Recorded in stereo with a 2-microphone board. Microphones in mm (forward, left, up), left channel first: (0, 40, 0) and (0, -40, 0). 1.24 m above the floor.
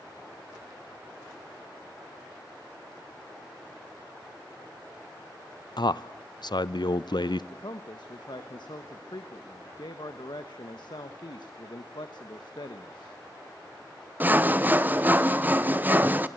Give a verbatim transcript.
Ah, sighed the old lady. The compass, which I consulted frequently, gave our direction as southeast with inflexible steadiness.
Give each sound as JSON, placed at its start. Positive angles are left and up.
{"t": 5.8, "sound": "a man speaking", "side_deg": 65, "distance_m": 0.6}
{"t": 7.5, "sound": "a man speaking", "side_deg": 65, "distance_m": 1.3}
{"t": 14.2, "sound": "sawing", "side_deg": -25, "distance_m": 0.8}